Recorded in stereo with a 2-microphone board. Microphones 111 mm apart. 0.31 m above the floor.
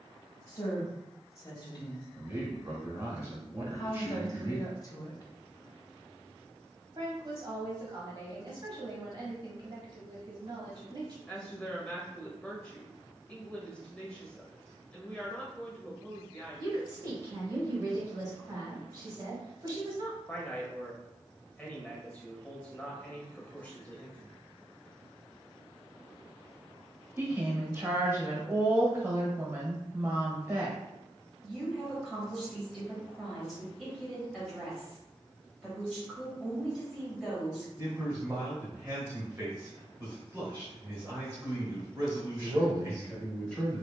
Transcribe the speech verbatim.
Sir, says Judith. The maiden rubbed her eyes and wondered if How she had to lead dreamed. up to it? Frank was always accommodating, especially when anything connected with his knowledge of nature. As to their immaculate virtue, England is tenacious of it, and we are not going to oppose the idea. You can speak, can you, you ridiculous crab, she said, for she was not finite or any magnitude holds not any proportion to infinite. He came in charge of an old colored woman, Mom Beck. You have accomplished these different crimes with impudent address, but which could only deceive those. The Emperor's mild and handsome face was flushed, and his eyes gleamed with resolution. Romans, having returned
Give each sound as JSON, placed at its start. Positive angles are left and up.
{"t": 0.5, "sound": "a woman speaking", "side_deg": 30, "distance_m": 1.9}
{"t": 2.1, "sound": "a man speaking", "side_deg": -25, "distance_m": 1.2}
{"t": 3.6, "sound": "a woman speaking", "side_deg": 35, "distance_m": 1.0}
{"t": 7.0, "sound": "a woman speaking", "side_deg": -40, "distance_m": 1.4}
{"t": 11.3, "sound": "a woman speaking", "side_deg": 10, "distance_m": 1.1}
{"t": 16.6, "sound": "a woman speaking", "side_deg": -35, "distance_m": 1.7}
{"t": 20.3, "sound": "a man speaking", "side_deg": 15, "distance_m": 1.0}
{"t": 27.2, "sound": "a woman speaking", "side_deg": -20, "distance_m": 1.3}
{"t": 31.4, "sound": "a woman speaking", "side_deg": 0, "distance_m": 1.8}
{"t": 37.8, "sound": "a man speaking", "side_deg": -25, "distance_m": 1.3}
{"t": 42.4, "sound": "a man speaking", "side_deg": 15, "distance_m": 1.9}